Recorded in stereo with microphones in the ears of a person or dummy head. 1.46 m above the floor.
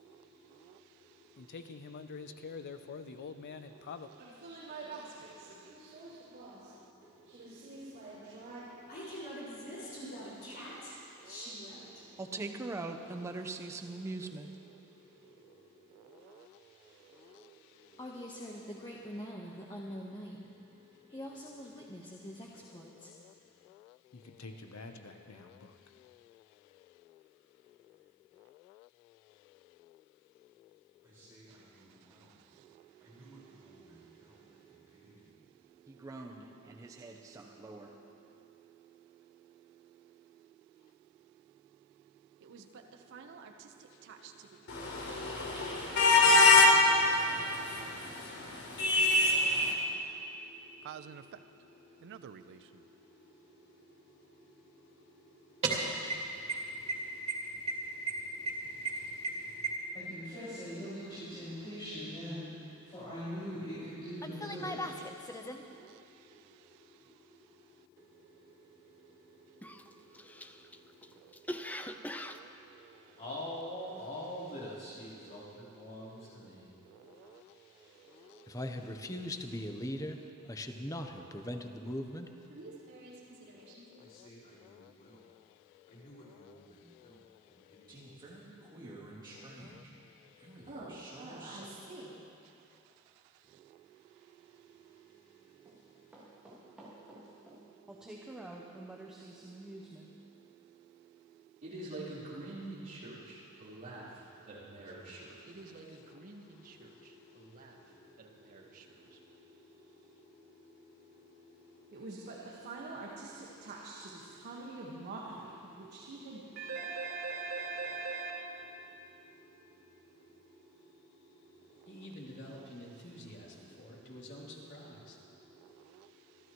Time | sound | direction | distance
1.4 | a man speaking | 60° left (ahead or behind) | 0.6 m
4.2 | a woman speaking | 55° right (ahead or behind) | 4 m
5.7 | a woman speaking | 45° right (ahead or behind) | 5 m
8.9 | a woman speaking | 55° left (ahead or behind) | 5.5 m
12.2 | a woman speaking | 15° right (ahead or behind) | 0.9 m
18.0 | a woman speaking | 20° left (ahead or behind) | 1.2 m
24.1 | a man speaking | 85° left | 0.9 m
31.0 | a man speaking | 15° right (ahead or behind) | 5 m
35.9 | a man speaking | 20° right (ahead or behind) | 0.9 m
42.4 | a woman speaking | 70° right (ahead or behind) | 1.0 m
44.7 | a car horn | 60° left (ahead or behind) | 2 m
50.8 | a man speaking | 65° right (ahead or behind) | 0.6 m
55.6 | an alarm | 35° right (ahead or behind) | 2.5 m
59.9 | a woman speaking | 25° left (ahead or behind) | 6 m
64.2 | a woman speaking | 15° left (ahead or behind) | 0.9 m
69.6 | a cough | 5° left (ahead or behind) | 0.5 m
73.2 | a man speaking | 45° left (ahead or behind) | 4 m
78.5 | a man speaking | 15° left (ahead or behind) | 0.9 m
82.5 | a woman speaking | 50° right (ahead or behind) | 5 m
84.0 | a man speaking | 45° left (ahead or behind) | 5.5 m
87.9 | a man speaking | 20° right (ahead or behind) | 3 m
90.7 | a woman speaking | 40° right (ahead or behind) | 3.5 m
95.7 | running footsteps | 15° right (ahead or behind) | 6.5 m
97.9 | a woman speaking | 5° right (ahead or behind) | 0.9 m
101.6 | a man speaking | 40° right (ahead or behind) | 4.5 m
105.5 | a man speaking | 50° right (ahead or behind) | 1.7 m
111.9 | a woman speaking | 50° right (ahead or behind) | 1.6 m
116.5 | a phone ringing | 85° right | 3.5 m
121.9 | a man speaking | 55° left (ahead or behind) | 3.5 m